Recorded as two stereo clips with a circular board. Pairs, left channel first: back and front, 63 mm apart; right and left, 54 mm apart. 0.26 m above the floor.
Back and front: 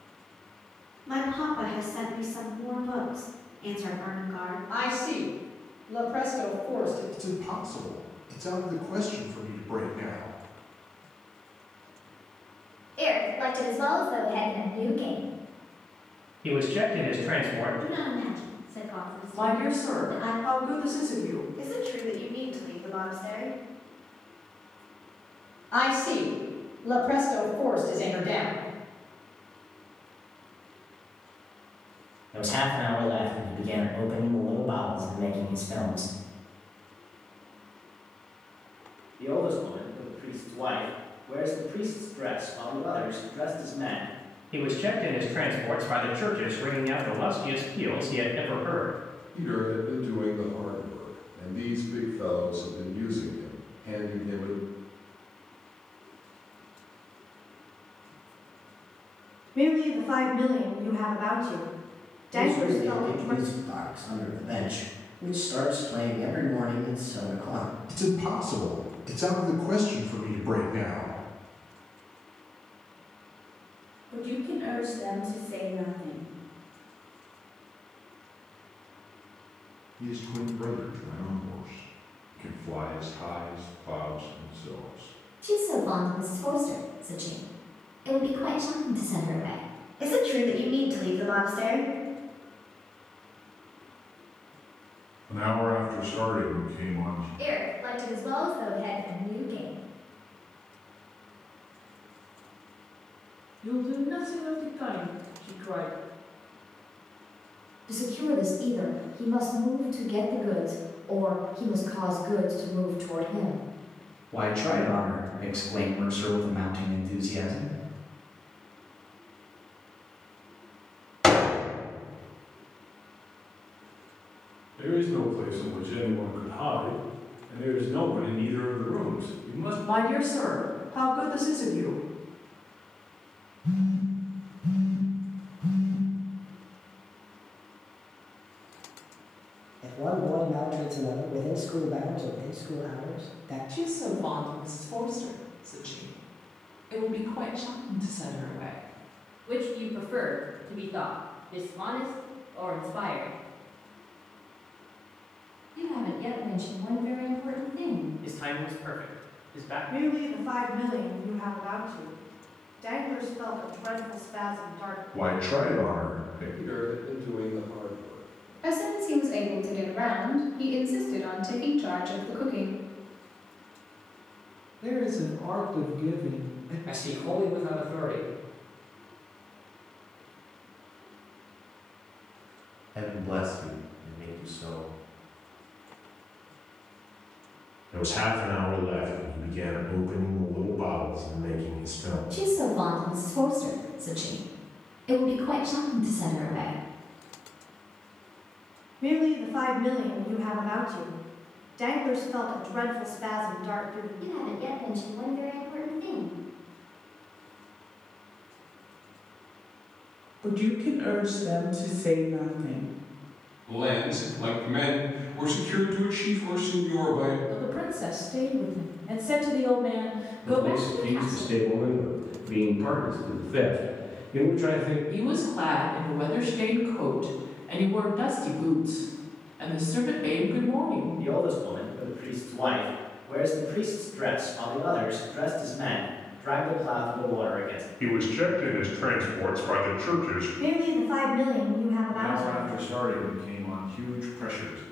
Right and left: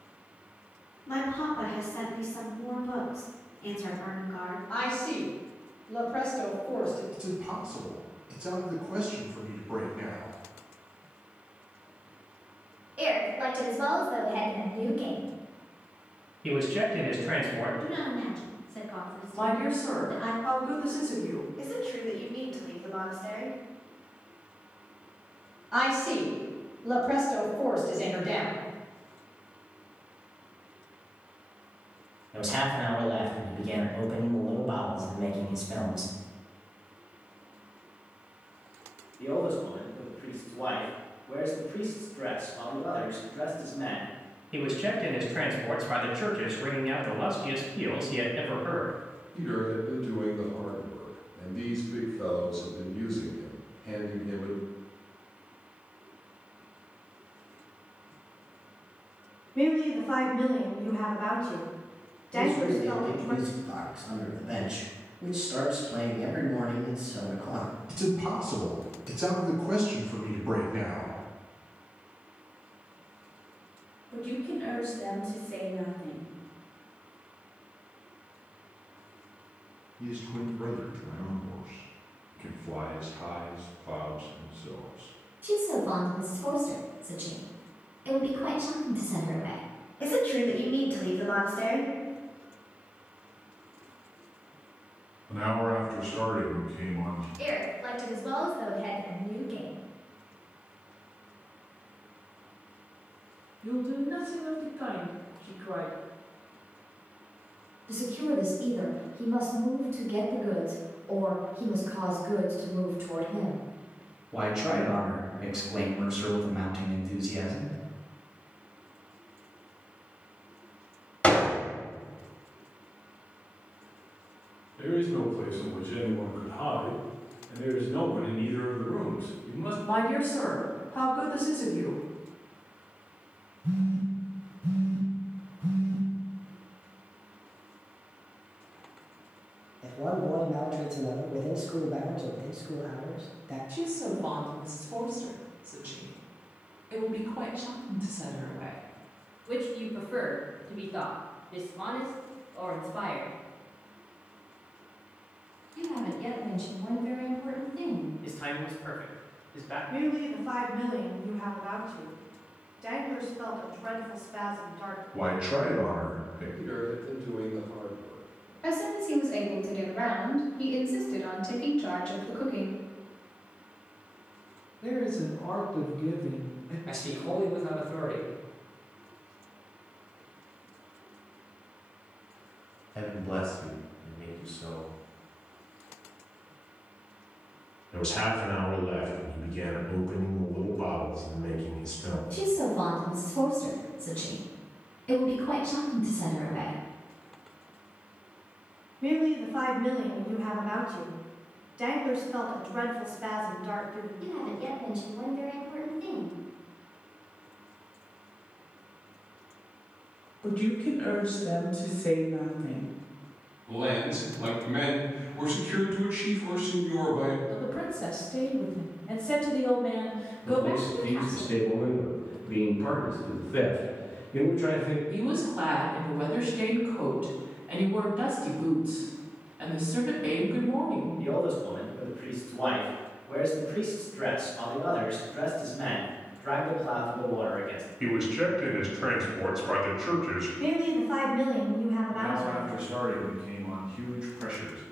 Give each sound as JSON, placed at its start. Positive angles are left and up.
{"t": 1.1, "sound": "a woman speaking", "azimuth_deg": -100, "distance_m": 1.9}
{"t": 4.7, "sound": "a woman speaking", "azimuth_deg": -150, "distance_m": 1.4}
{"t": 7.1, "sound": "a man speaking", "azimuth_deg": 95, "distance_m": 1.1}
{"t": 13.0, "sound": "a woman speaking", "azimuth_deg": 135, "distance_m": 1.2}
{"t": 16.4, "sound": "a man speaking", "azimuth_deg": 5, "distance_m": 1.3}
{"t": 17.8, "sound": "a woman speaking", "azimuth_deg": -170, "distance_m": 1.6}
{"t": 19.3, "sound": "a woman speaking", "azimuth_deg": -135, "distance_m": 1.8}
{"t": 21.6, "sound": "a woman speaking", "azimuth_deg": -170, "distance_m": 1.3}
{"t": 25.7, "sound": "a woman speaking", "azimuth_deg": 160, "distance_m": 1.4}
{"t": 32.3, "sound": "a man speaking", "azimuth_deg": 155, "distance_m": 1.1}
{"t": 39.2, "sound": "a man speaking", "azimuth_deg": -140, "distance_m": 2.0}
{"t": 44.5, "sound": "a man speaking", "azimuth_deg": 45, "distance_m": 1.3}
{"t": 49.3, "sound": "a man speaking", "azimuth_deg": -175, "distance_m": 1.4}
{"t": 59.5, "sound": "a woman speaking", "azimuth_deg": -115, "distance_m": 1.2}
{"t": 62.3, "sound": "a man speaking", "azimuth_deg": 35, "distance_m": 1.7}
{"t": 67.9, "sound": "a man speaking", "azimuth_deg": 100, "distance_m": 1.0}
{"t": 74.1, "sound": "a woman speaking", "azimuth_deg": -165, "distance_m": 1.8}
{"t": 80.0, "sound": "a man speaking", "azimuth_deg": 75, "distance_m": 1.0}
{"t": 85.4, "sound": "a woman speaking", "azimuth_deg": 55, "distance_m": 1.7}
{"t": 90.0, "sound": "a woman speaking", "azimuth_deg": -70, "distance_m": 1.5}
{"t": 95.3, "sound": "a man speaking", "azimuth_deg": 165, "distance_m": 1.7}
{"t": 97.4, "sound": "a woman speaking", "azimuth_deg": 20, "distance_m": 1.1}
{"t": 103.6, "sound": "a woman speaking", "azimuth_deg": 75, "distance_m": 1.7}
{"t": 107.9, "sound": "a woman speaking", "azimuth_deg": 85, "distance_m": 1.7}
{"t": 114.3, "sound": "a man speaking", "azimuth_deg": 140, "distance_m": 1.2}
{"t": 121.2, "sound": "a gunshot", "azimuth_deg": -105, "distance_m": 0.6}
{"t": 124.8, "sound": "a man speaking", "azimuth_deg": -135, "distance_m": 1.6}
{"t": 129.8, "sound": "a woman speaking", "azimuth_deg": -125, "distance_m": 1.3}
{"t": 133.6, "sound": "a phone buzzing", "azimuth_deg": 75, "distance_m": 1.7}
{"t": 139.8, "sound": "a man speaking", "azimuth_deg": 50, "distance_m": 0.9}
{"t": 143.7, "sound": "a woman speaking", "azimuth_deg": 115, "distance_m": 1.1}
{"t": 149.5, "sound": "a man speaking", "azimuth_deg": 35, "distance_m": 0.9}
{"t": 155.8, "sound": "a woman speaking", "azimuth_deg": 180, "distance_m": 2.0}
{"t": 158.2, "sound": "a man speaking", "azimuth_deg": -130, "distance_m": 1.0}
{"t": 159.9, "sound": "a woman speaking", "azimuth_deg": 150, "distance_m": 1.0}
{"t": 165.1, "sound": "a man speaking", "azimuth_deg": 130, "distance_m": 1.0}
{"t": 166.6, "sound": "a man speaking", "azimuth_deg": 145, "distance_m": 1.1}
{"t": 168.6, "sound": "a woman speaking", "azimuth_deg": -105, "distance_m": 1.4}
{"t": 174.8, "sound": "a man speaking", "azimuth_deg": -100, "distance_m": 0.9}
{"t": 176.9, "sound": "a man speaking", "azimuth_deg": -20, "distance_m": 1.4}
{"t": 182.9, "sound": "a man speaking", "azimuth_deg": -45, "distance_m": 0.9}
{"t": 187.9, "sound": "a man speaking", "azimuth_deg": -160, "distance_m": 1.8}
{"t": 192.3, "sound": "a woman speaking", "azimuth_deg": -70, "distance_m": 1.4}
{"t": 199.0, "sound": "a woman speaking", "azimuth_deg": 80, "distance_m": 1.0}
{"t": 204.2, "sound": "a woman speaking", "azimuth_deg": 140, "distance_m": 1.4}
{"t": 210.4, "sound": "a woman speaking", "azimuth_deg": -65, "distance_m": 1.0}
{"t": 213.7, "sound": "a man speaking", "azimuth_deg": 110, "distance_m": 2.0}
{"t": 217.5, "sound": "a woman speaking", "azimuth_deg": -55, "distance_m": 1.1}
{"t": 220.4, "sound": "a man speaking", "azimuth_deg": -85, "distance_m": 1.8}
{"t": 225.1, "sound": "a woman speaking", "azimuth_deg": 130, "distance_m": 1.6}
{"t": 231.2, "sound": "a man speaking", "azimuth_deg": -140, "distance_m": 1.6}
{"t": 238.0, "sound": "a man speaking", "azimuth_deg": 155, "distance_m": 0.9}
{"t": 240.6, "sound": "a woman speaking", "azimuth_deg": 30, "distance_m": 1.3}
{"t": 242.1, "sound": "a man speaking", "azimuth_deg": 45, "distance_m": 1.3}